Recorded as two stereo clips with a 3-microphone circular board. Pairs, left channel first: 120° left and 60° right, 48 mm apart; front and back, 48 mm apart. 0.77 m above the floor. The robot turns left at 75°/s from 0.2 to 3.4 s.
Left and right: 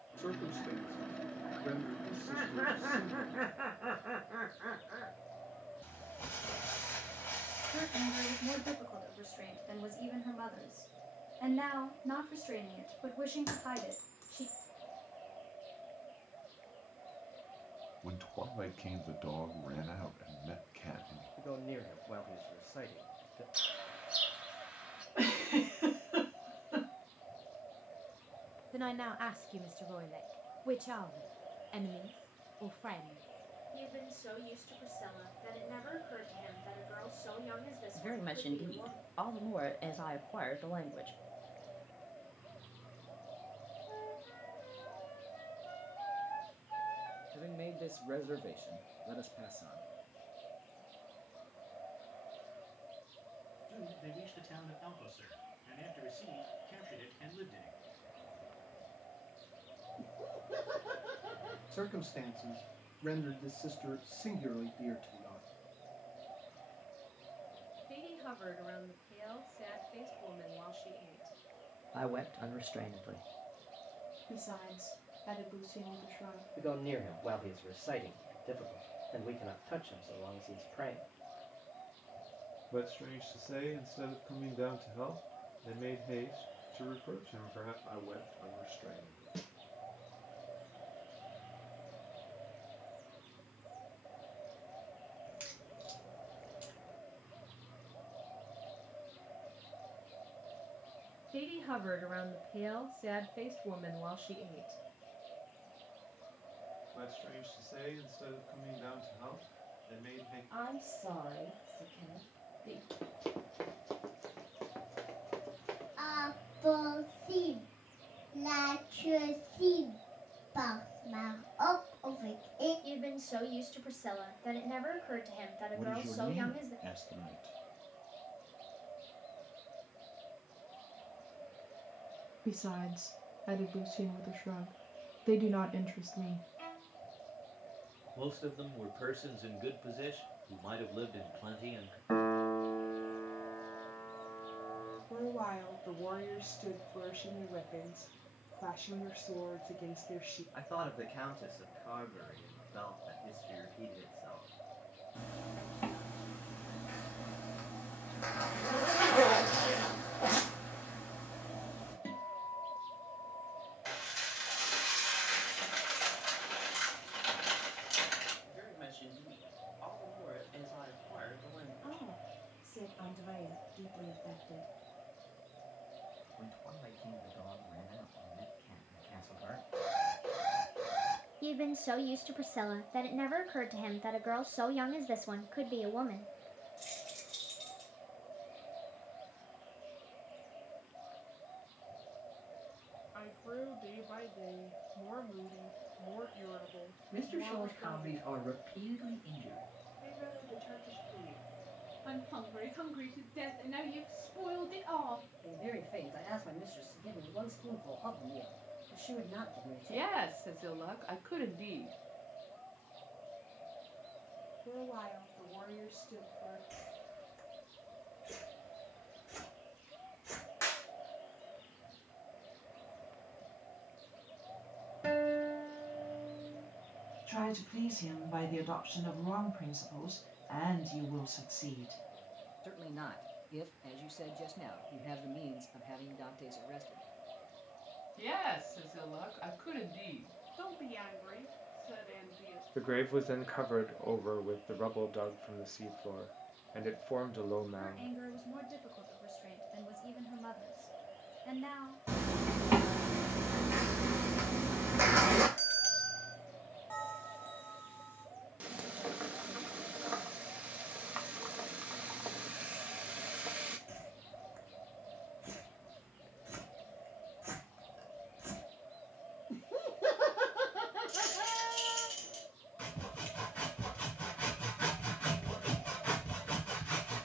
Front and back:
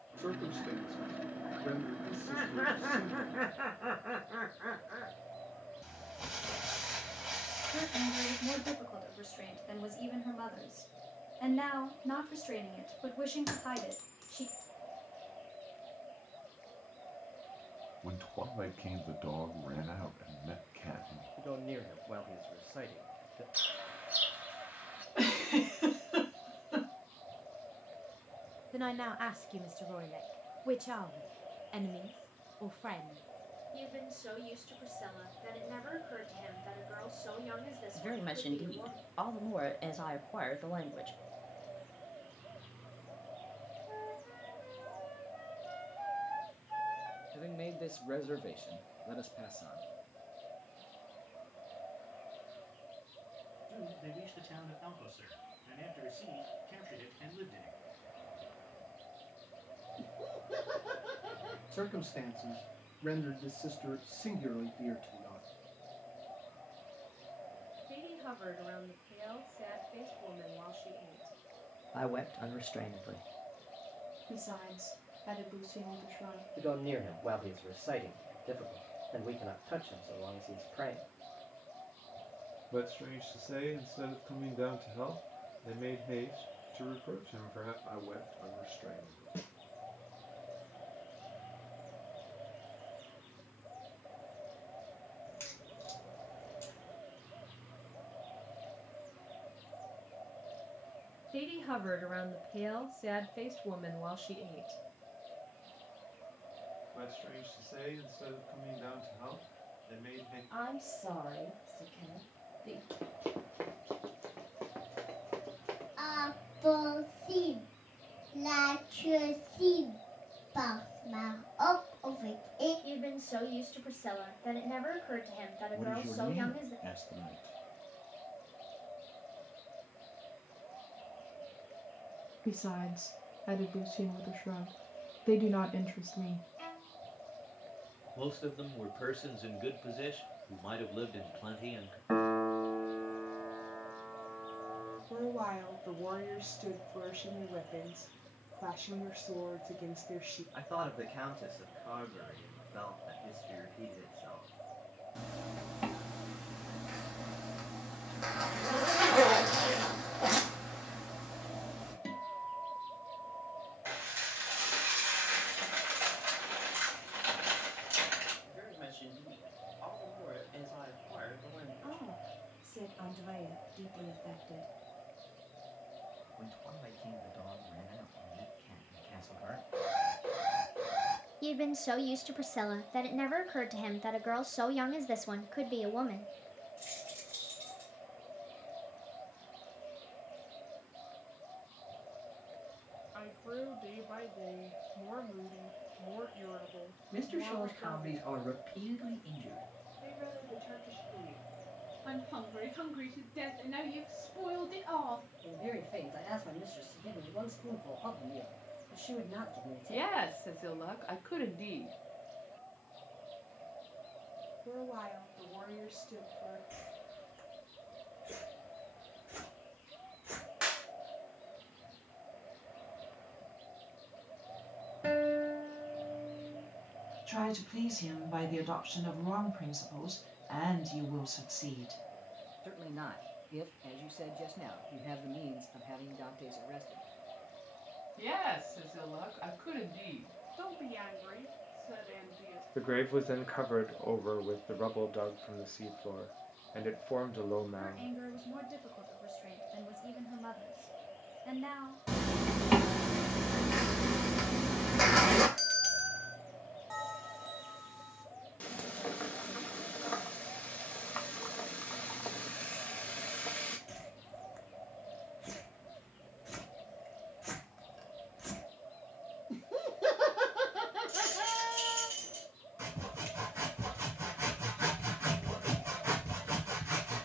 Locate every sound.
0.2 s a man speaking: 145° left, 1.5 m; by 3.1 s 75° right, 1.5 m
2.1 s laughter: 25° right, 1.2 m; by 5.2 s 120° right, 1.2 m
5.8 s crumpling: 105° left, 0.9 m
7.7 s a woman speaking: 75° right, 1.5 m
13.5 s a clink: 90° left, 0.7 m
18.0 s a man speaking: 155° right, 0.8 m
21.4 s a man speaking: 125° left, 0.8 m
23.5 s a bird: 125° right, 0.6 m
25.1 s a giggle: 90° right, 1.8 m
28.7 s a woman speaking: 115° right, 0.5 m
33.7 s a woman speaking: 120° left, 1.6 m
38.0 s a woman speaking: 70° left, 0.6 m
43.9 s a flute: 85° left, 1.2 m
47.3 s a man speaking: 60° right, 0.5 m
53.7 s a man speaking: 165° right, 2.5 m
60.0 s laughter: 85° right, 1.2 m
61.7 s a man speaking: 55° left, 1.4 m
67.9 s a woman speaking: 155° right, 1.0 m
71.9 s a man speaking: 45° right, 0.5 m
74.3 s a woman speaking: 165° left, 1.2 m
76.6 s a man speaking: 175° right, 1.7 m
82.7 s a man speaking: 165° right, 1.2 m
87.8 s a man speaking: 120° right, 1.5 m
89.3 s a snare drum: 35° left, 0.6 m
95.2 s a crack: 5° right, 0.9 m
101.3 s a woman speaking: 100° right, 0.7 m
106.9 s a man speaking: 130° right, 2 m
110.5 s a woman speaking: 80° right, 1.8 m
112.9 s running footsteps: 175° left, 0.9 m; by 115.9 s 150° right, 2.5 m
116.0 s singing: 95° right, 2.5 m
122.8 s a woman speaking: 30° left, 1.4 m
125.7 s a man speaking: 5° left, 0.5 m
132.4 s a woman speaking: 15° right, 0.6 m
136.6 s a violin: 75° left, 1.5 m
138.2 s a man speaking: 65° right, 1.0 m
142.1 s a piano: 95° left, 0.8 m
145.1 s a woman speaking: 160° left, 1.0 m
150.5 s a man speaking: 145° left, 0.9 m
155.2 s a zipper: 100° left, 1.1 m
162.1 s a guitar: 75° left, 0.6 m
163.8 s dishes clattering: 150° right, 1.8 m
168.4 s a woman speaking: 160° right, 2.5 m
171.8 s a woman speaking: 130° left, 1.8 m
176.4 s a man speaking: 85° left, 1.3 m
179.7 s an alarm: 145° right, 2.5 m
181.4 s a woman speaking: 85° right, 0.6 m
186.8 s keys jangling: 150° right, 2.5 m
193.1 s a woman speaking: 135° left, 0.8 m
197.1 s a man speaking: 95° right, 2 m
200.0 s a woman speaking: 160° right, 2 m
202.1 s a woman speaking: 115° right, 1.7 m
205.4 s a man speaking: 120° right, 1.3 m
209.9 s a woman speaking: 35° right, 0.7 m
214.7 s a woman speaking: 115° left, 1.2 m
216.7 s a whoosh: 155° right, 2.5 m
220.6 s a clap: 115° left, 1.4 m
225.0 s a guitar: 130° right, 1.1 m
227.3 s a woman speaking: 90° left, 1.6 m
232.6 s a man speaking: 155° right, 0.7 m
238.2 s a woman speaking: 155° right, 2.5 m
240.6 s a woman speaking: straight behind, 1.3 m
242.8 s a man speaking: 50° left, 0.7 m
247.8 s a woman speaking: 170° right, 0.7 m
252.1 s a zipper: 90° right, 1.7 m
255.6 s a bell: 95° left, 1.2 m
256.9 s a bell: 105° left, 0.9 m
258.6 s frying: 30° right, 0.6 m
263.9 s a whoosh: 90° right, 0.8 m
269.5 s laughter: 105° left, 1.2 m
271.1 s keys jangling: 155° right, 2 m
272.8 s sawing: straight behind, 1.7 m